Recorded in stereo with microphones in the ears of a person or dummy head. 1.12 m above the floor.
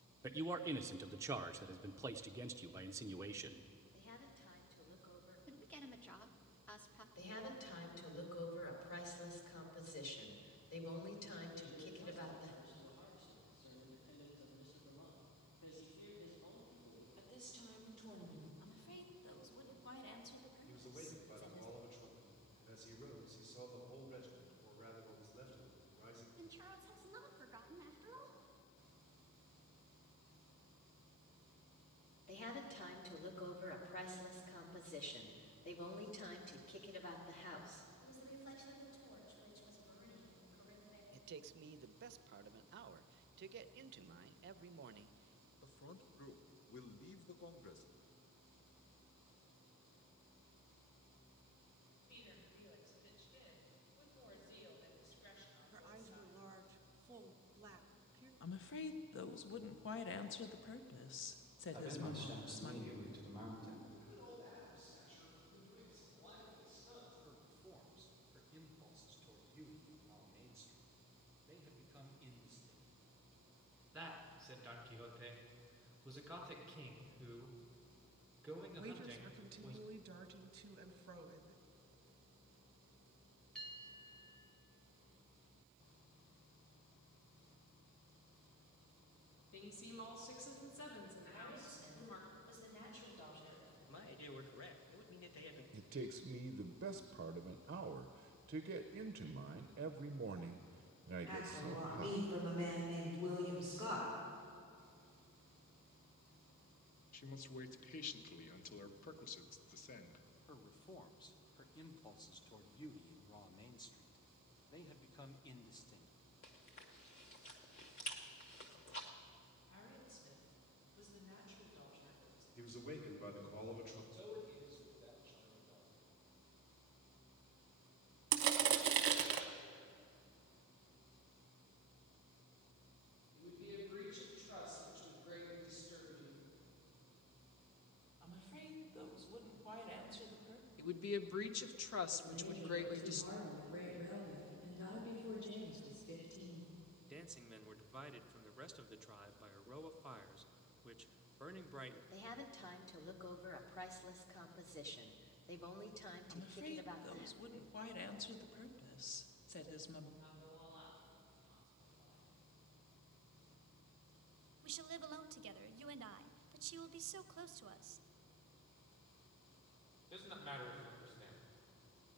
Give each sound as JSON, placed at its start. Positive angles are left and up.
{"t": 0.2, "sound": "a man speaking", "side_deg": -15, "distance_m": 0.5}
{"t": 3.9, "sound": "a woman speaking", "side_deg": 45, "distance_m": 1.7}
{"t": 5.5, "sound": "a woman speaking", "side_deg": 10, "distance_m": 0.7}
{"t": 7.2, "sound": "a woman speaking", "side_deg": 75, "distance_m": 3.0}
{"t": 11.5, "sound": "a man speaking", "side_deg": 80, "distance_m": 2.5}
{"t": 17.2, "sound": "a woman speaking", "side_deg": 35, "distance_m": 3.0}
{"t": 18.6, "sound": "a woman speaking", "side_deg": 85, "distance_m": 2.0}
{"t": 20.7, "sound": "a man speaking", "side_deg": 30, "distance_m": 3.0}
{"t": 26.4, "sound": "a woman speaking", "side_deg": -15, "distance_m": 1.3}
{"t": 32.3, "sound": "a woman speaking", "side_deg": 35, "distance_m": 2.0}
{"t": 38.0, "sound": "a woman speaking", "side_deg": 90, "distance_m": 5.5}
{"t": 41.1, "sound": "a man speaking", "side_deg": -55, "distance_m": 0.5}
{"t": 45.6, "sound": "a man speaking", "side_deg": 55, "distance_m": 0.8}
{"t": 52.1, "sound": "a woman speaking", "side_deg": 55, "distance_m": 3.5}
{"t": 55.7, "sound": "a woman speaking", "side_deg": -15, "distance_m": 0.6}
{"t": 58.4, "sound": "a woman speaking", "side_deg": 60, "distance_m": 0.6}
{"t": 61.7, "sound": "a man speaking", "side_deg": 20, "distance_m": 4.5}
{"t": 63.9, "sound": "a woman speaking", "side_deg": 40, "distance_m": 5.5}
{"t": 67.2, "sound": "a man speaking", "side_deg": 0, "distance_m": 3.0}
{"t": 73.9, "sound": "a man speaking", "side_deg": 0, "distance_m": 3.0}
{"t": 78.8, "sound": "a woman speaking", "side_deg": -45, "distance_m": 0.7}
{"t": 83.5, "sound": "a bell", "side_deg": 0, "distance_m": 1.8}
{"t": 89.5, "sound": "a woman speaking", "side_deg": 65, "distance_m": 2.5}
{"t": 91.3, "sound": "a woman speaking", "side_deg": 45, "distance_m": 5.0}
{"t": 93.8, "sound": "a man speaking", "side_deg": 70, "distance_m": 1.3}
{"t": 95.7, "sound": "a man speaking", "side_deg": -45, "distance_m": 0.5}
{"t": 101.3, "sound": "a woman speaking", "side_deg": 20, "distance_m": 3.0}
{"t": 107.1, "sound": "a man speaking", "side_deg": 45, "distance_m": 0.9}
{"t": 110.5, "sound": "a man speaking", "side_deg": 20, "distance_m": 0.7}
{"t": 116.4, "sound": "chewing", "side_deg": 30, "distance_m": 0.9}
{"t": 119.7, "sound": "a woman speaking", "side_deg": 65, "distance_m": 6.0}
{"t": 122.5, "sound": "a man speaking", "side_deg": 45, "distance_m": 2.5}
{"t": 124.1, "sound": "a man speaking", "side_deg": 5, "distance_m": 5.0}
{"t": 128.3, "sound": "crushing", "side_deg": -45, "distance_m": 0.8}
{"t": 133.3, "sound": "a woman speaking", "side_deg": 55, "distance_m": 5.5}
{"t": 138.2, "sound": "a woman speaking", "side_deg": 25, "distance_m": 3.0}
{"t": 140.8, "sound": "a woman speaking", "side_deg": 75, "distance_m": 0.8}
{"t": 142.2, "sound": "a woman speaking", "side_deg": 60, "distance_m": 2.5}
{"t": 147.1, "sound": "a man speaking", "side_deg": 0, "distance_m": 0.6}
{"t": 152.1, "sound": "a woman speaking", "side_deg": 15, "distance_m": 1.0}
{"t": 156.3, "sound": "a woman speaking", "side_deg": 45, "distance_m": 0.9}
{"t": 160.2, "sound": "a man speaking", "side_deg": 35, "distance_m": 5.5}
{"t": 164.6, "sound": "a woman speaking", "side_deg": -70, "distance_m": 0.6}
{"t": 170.1, "sound": "a man speaking", "side_deg": 30, "distance_m": 3.5}